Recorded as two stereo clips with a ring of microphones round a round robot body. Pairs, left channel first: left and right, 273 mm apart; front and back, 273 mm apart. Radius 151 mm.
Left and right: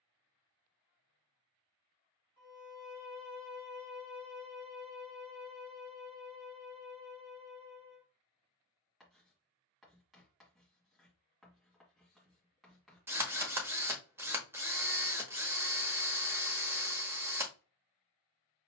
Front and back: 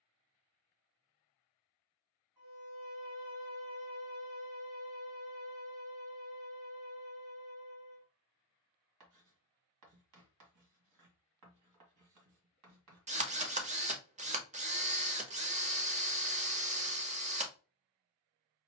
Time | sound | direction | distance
2.4 | a violin | 150° right | 1.8 m
9.0 | writing | straight behind | 1.5 m
13.1 | a drill | 160° right | 1.0 m